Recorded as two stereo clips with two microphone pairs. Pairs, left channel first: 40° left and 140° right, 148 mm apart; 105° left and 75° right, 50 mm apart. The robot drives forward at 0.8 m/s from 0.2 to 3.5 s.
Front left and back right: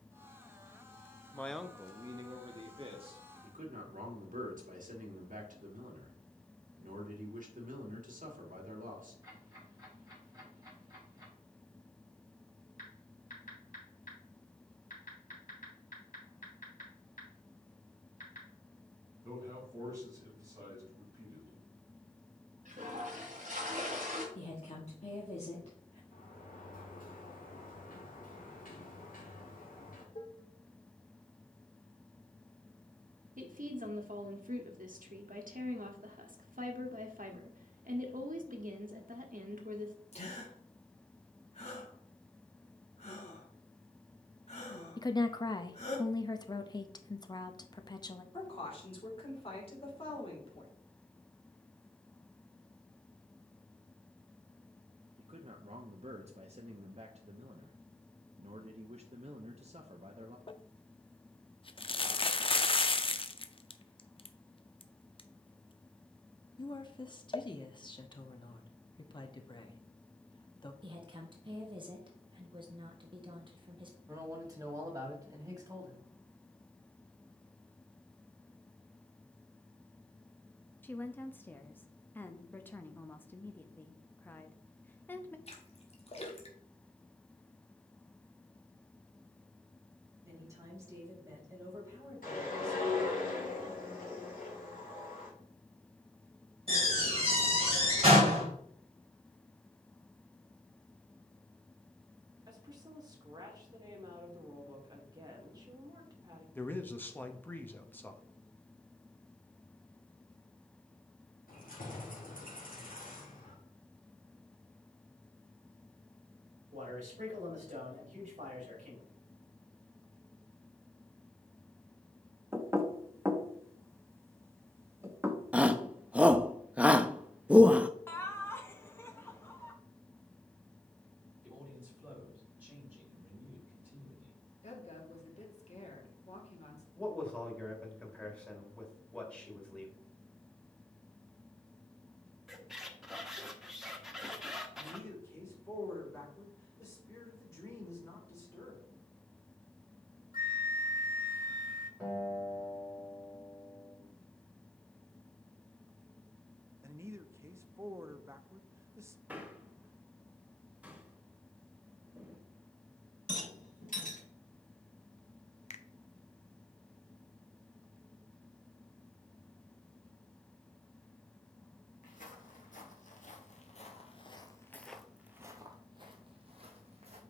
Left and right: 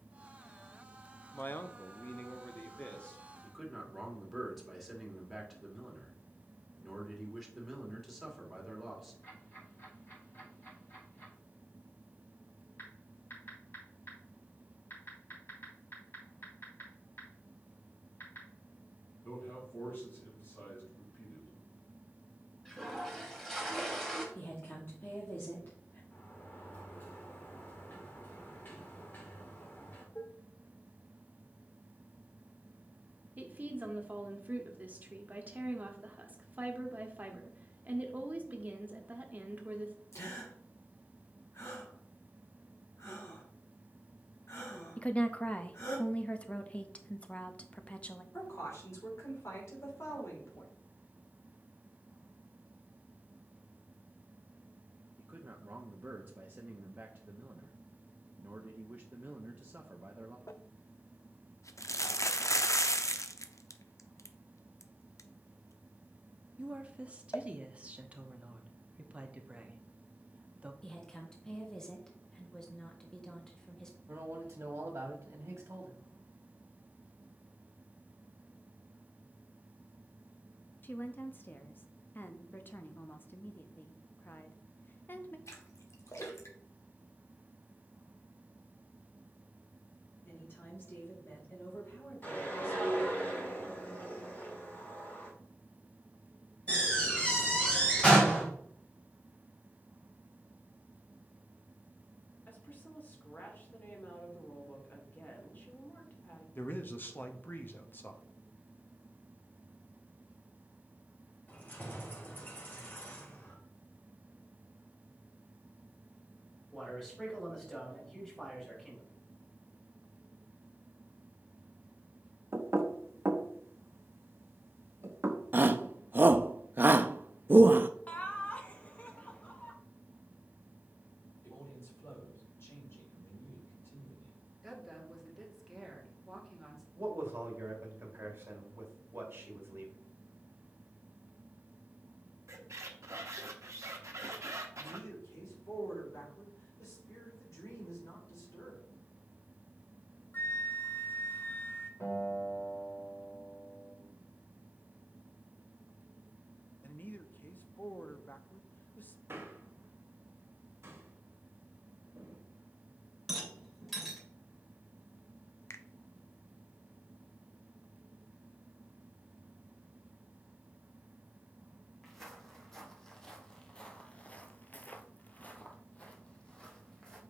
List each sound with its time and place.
1.3 s a man speaking: 100° left, 0.5 m; by 3.3 s 170° left, 1.7 m
3.4 s a man speaking: 165° right, 1.9 m
9.2 s ticking: 155° left, 4.5 m
12.8 s typing on a keyboard: 60° left, 3.5 m
19.2 s a man speaking: 150° left, 4 m
22.6 s a toilet flushing: 175° right, 2.0 m
24.4 s a woman speaking: 65° left, 1.5 m
26.1 s a sliding door: 55° left, 1.9 m
30.1 s dishes clattering: 70° left, 1.2 m
33.4 s a woman speaking: 130° right, 1.3 m
40.1 s a gasp: 80° left, 2.5 m
45.0 s a woman speaking: 65° left, 0.7 m
48.3 s a woman speaking: 85° left, 2.5 m
55.2 s a man speaking: 120° right, 0.7 m
60.5 s crumpling: 90° left, 0.5 m
66.6 s a woman speaking: 15° right, 1.0 m
70.8 s a woman speaking: 175° left, 1.2 m
74.1 s a man speaking: 75° right, 1.6 m
80.8 s a woman speaking: 105° left, 0.7 m
85.5 s a splash: 85° left, 1.3 m
90.2 s a woman speaking: 150° left, 3.5 m
92.2 s a whoosh: 55° left, 4 m
96.7 s a door slam: 170° left, 3.5 m
102.5 s a woman speaking: 155° left, 2.0 m
106.5 s a man speaking: 105° left, 0.9 m
111.5 s keys jangling: 50° left, 2.5 m
116.7 s a man speaking: 175° right, 4 m
122.5 s knocking: 75° right, 0.7 m
125.5 s a shout: 65° right, 0.6 m
128.1 s laughter: 90° left, 1.0 m
131.4 s a man speaking: 140° left, 4.5 m
134.6 s a woman speaking: 5° left, 1.9 m
137.0 s a man speaking: 45° right, 1.8 m
142.5 s a squeak: 55° right, 1.0 m
144.8 s a man speaking: 105° left, 3.5 m
150.3 s a flute: 55° left, 0.8 m
152.0 s a guitar: 135° left, 4.5 m
156.8 s a man speaking: 150° left, 0.6 m
159.3 s a man speaking: 65° right, 1.6 m
163.3 s a rattle: 10° left, 3 m
165.7 s a finger snap: 75° left, 0.6 m
172.0 s footsteps: 20° left, 2 m; by 177.2 s 175° left, 2 m